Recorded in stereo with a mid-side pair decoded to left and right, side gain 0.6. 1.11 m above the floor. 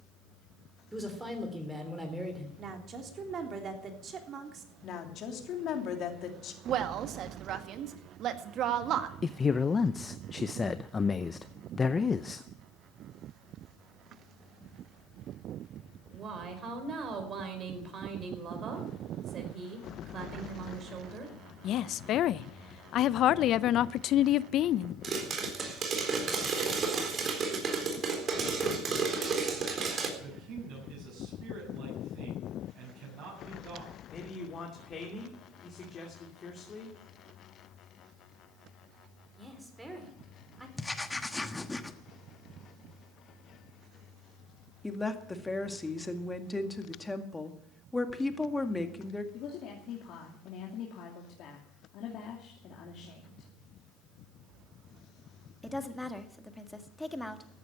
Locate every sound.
0.9 s a man speaking: 10° right, 3 m
2.6 s a woman speaking: 45° right, 3.5 m
4.8 s a woman speaking: 55° left, 3 m
6.7 s a woman speaking: 55° right, 1.7 m
9.2 s a man speaking: 25° left, 0.6 m
16.1 s a woman speaking: 40° right, 4.5 m
21.6 s a woman speaking: 55° left, 0.6 m
25.0 s a pop: 45° right, 4 m
30.2 s a man speaking: 55° right, 7 m
34.1 s a man speaking: 40° left, 3 m
39.4 s a woman speaking: 10° right, 4.5 m
40.8 s writing: 10° left, 1.2 m
44.8 s a woman speaking: 15° left, 2 m
49.3 s a woman speaking: 60° left, 2.5 m
55.6 s a woman speaking: 5° left, 1.8 m